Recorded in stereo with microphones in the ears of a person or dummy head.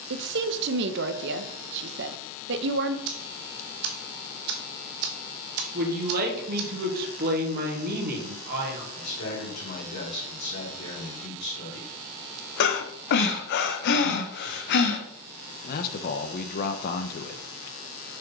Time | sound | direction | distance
0.1 | a woman speaking | 65° right (ahead or behind) | 1.1 m
3.1 | ticking | 40° right (ahead or behind) | 0.9 m
5.7 | a man speaking | 55° right (ahead or behind) | 2.5 m
9.0 | a man speaking | 55° left (ahead or behind) | 3.5 m
12.6 | breathing | 65° left (ahead or behind) | 1.1 m
15.6 | a man speaking | 50° left (ahead or behind) | 1.3 m